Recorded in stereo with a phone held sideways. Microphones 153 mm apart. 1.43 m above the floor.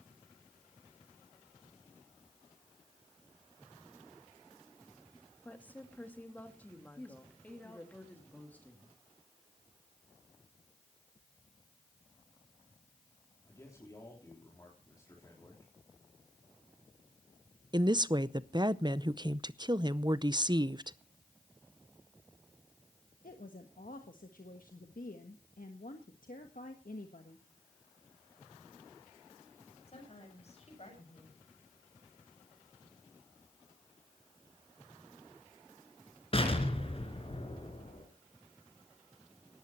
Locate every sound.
5.5 s a woman speaking: 10° left (ahead or behind), 2.5 m
7.0 s a woman speaking: 10° left (ahead or behind), 3 m
13.5 s a man speaking: 25° left (ahead or behind), 4 m
17.7 s a woman speaking: 30° right (ahead or behind), 0.6 m
23.2 s a woman speaking: 70° left (ahead or behind), 1.5 m
29.9 s a woman speaking: 45° left (ahead or behind), 7.5 m
36.3 s an explosion: 40° left (ahead or behind), 3 m